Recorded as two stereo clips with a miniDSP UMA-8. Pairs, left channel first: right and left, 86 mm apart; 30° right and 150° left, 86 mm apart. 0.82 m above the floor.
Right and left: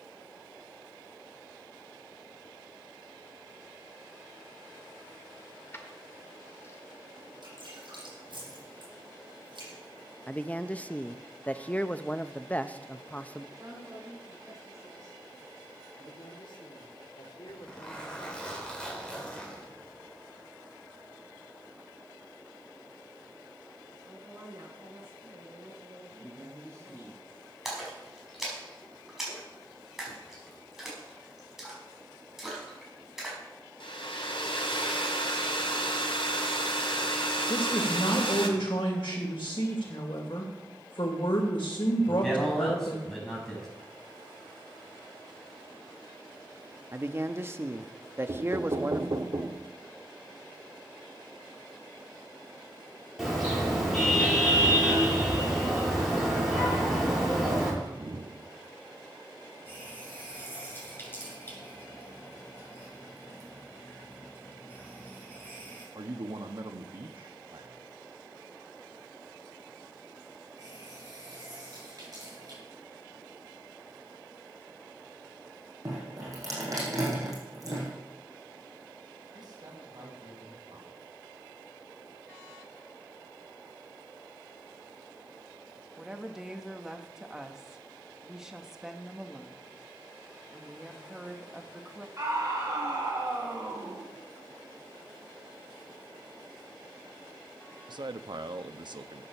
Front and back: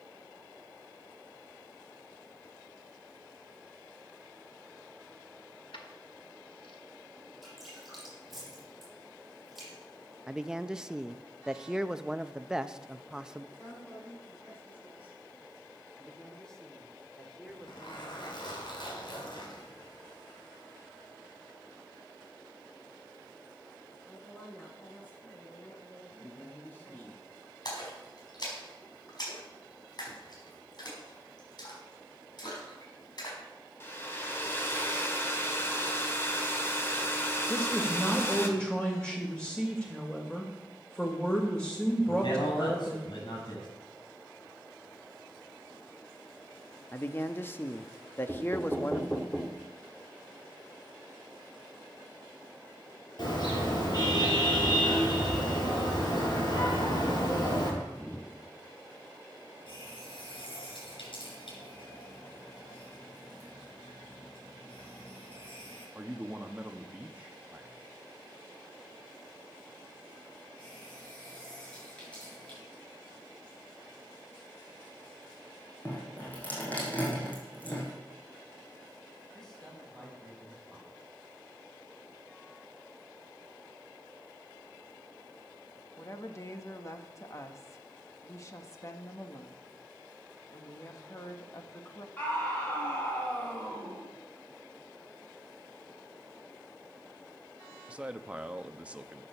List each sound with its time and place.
5.7 s keys jangling: 30° right, 1.7 m
7.4 s dripping: 60° left, 7.5 m
10.3 s a man speaking: 140° right, 0.6 m
13.6 s a woman speaking: 35° left, 6 m
16.0 s a man speaking: 110° right, 2 m
17.5 s a zipper: 10° right, 4 m
24.0 s a woman speaking: 40° left, 9.5 m
26.1 s a man speaking: 35° left, 5 m
27.6 s a splash: 5° left, 5 m
33.8 s a hair dryer: 90° right, 2 m
37.5 s a woman speaking: 110° right, 2.5 m
42.1 s a man speaking: 5° right, 7.5 m
46.9 s a man speaking: 30° left, 0.9 m
48.3 s knocking: 55° left, 1.1 m
53.2 s a car horn: 5° left, 7.5 m
57.8 s a whoosh: 50° left, 0.5 m
59.7 s a running tap: 25° right, 7 m
66.0 s a man speaking: 80° left, 1.0 m
70.6 s a running tap: 45° left, 8 m
75.8 s dripping: 40° left, 6 m
79.3 s a man speaking: 50° left, 6 m
86.0 s a woman speaking: 10° left, 1.3 m
92.2 s a scream: 35° left, 8 m
97.9 s a man speaking: 75° left, 0.7 m